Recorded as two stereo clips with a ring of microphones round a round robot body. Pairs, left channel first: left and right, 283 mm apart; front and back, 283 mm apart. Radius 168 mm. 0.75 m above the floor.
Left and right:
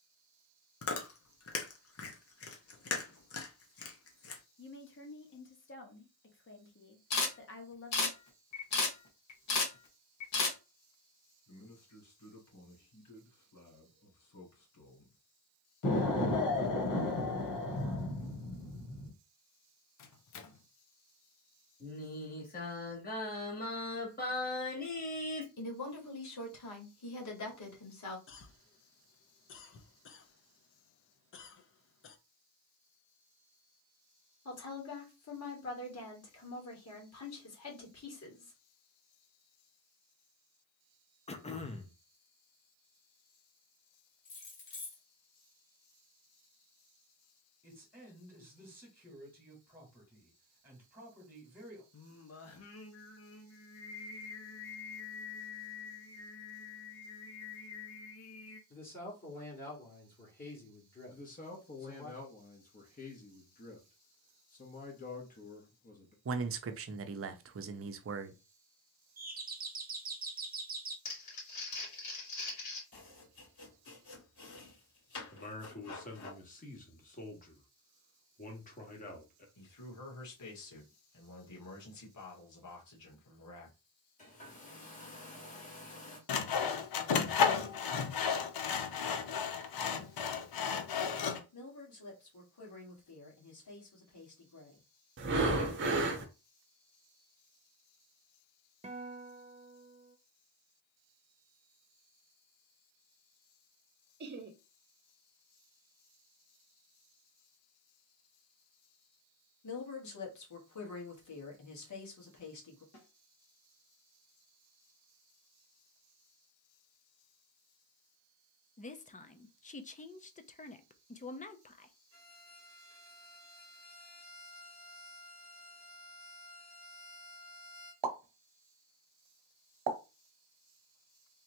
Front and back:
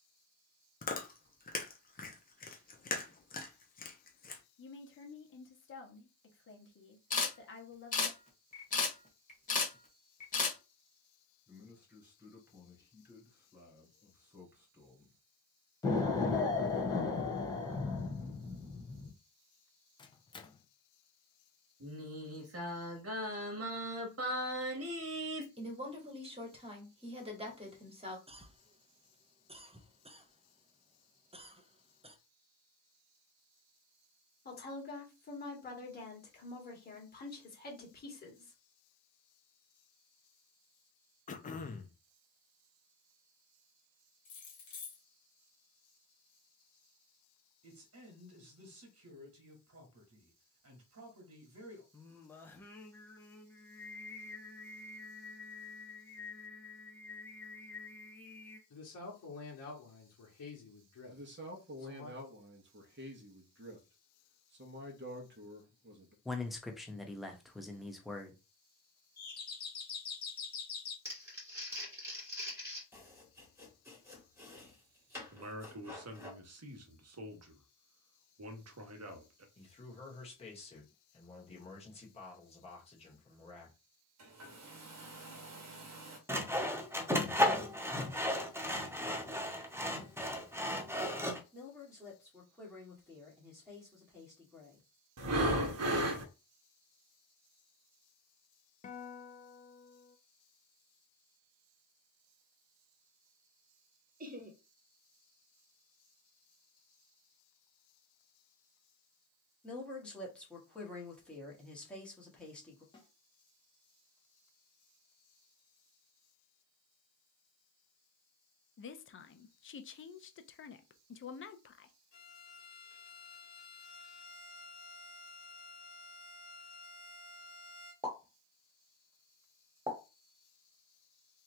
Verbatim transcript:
You may turn me into stone, exclaimed he, but I will love you. The minister stood upon a heated slab of soapstone. In a wonderfully short time, he had adapted himself. I'll telegraph for my brother Dan to come over here and punch his head to pieces. Its end is the security of property, and property very... To the south, the land outlines were hazy with drift. To the south, the land so my... outlines were hazy with drift. So my dog tour was a... One inscription that he left was in these words. America was sending a seasoned soldier, one tried out. He threw her her spacesuit and one of the emergency bottles of oxygen from the rack. Milward's lips were quivering with fear, and his face was a pasty gray. Milward's lips were quivering with fear, and his face was a pasty gray. This time, she changed the turnip into a magpie.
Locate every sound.
0.8 s chewing: 60° left, 1.0 m
4.6 s a woman speaking: 45° left, 1.4 m
7.1 s a camera shutter: 65° left, 1.8 m
11.5 s a man speaking: 95° left, 3 m
15.8 s an explosion: 75° left, 1.1 m
20.0 s a microwave: 75° left, 0.7 m
21.8 s singing: 145° left, 1.3 m
25.6 s a woman speaking: 110° left, 1.7 m
28.3 s a cough: 115° left, 0.7 m
34.5 s a woman speaking: 55° left, 2.5 m
41.3 s throat clearing: 40° left, 0.7 m
44.2 s keys jangling: 40° left, 2.0 m
47.6 s a man speaking: 170° right, 1.5 m
51.9 s singing: 80° left, 0.9 m
58.7 s a man speaking: 30° left, 1.5 m
61.1 s a man speaking: 140° left, 0.9 m
66.2 s a man speaking: 90° right, 0.6 m
69.2 s a doorbell: 45° right, 1.1 m
71.0 s crumpling: 100° left, 2.5 m
72.9 s chopping: 100° left, 3 m
75.3 s a man speaking: 150° left, 1.1 m
79.5 s a man speaking: 70° left, 1.9 m
84.2 s a hair dryer: 155° left, 1.2 m
86.3 s sawing: 100° left, 0.5 m
91.5 s a woman speaking: 95° left, 1.7 m
95.2 s breathing: 140° right, 0.6 m
98.8 s a guitar: 40° right, 0.7 m
104.2 s laughter: 130° right, 0.8 m
109.6 s a woman speaking: 85° left, 1.6 m
112.9 s a snare drum: 70° left, 1.8 m
118.8 s a woman speaking: 30° left, 0.7 m
122.1 s a violin: 50° left, 2.5 m
128.0 s a pop: 105° right, 0.7 m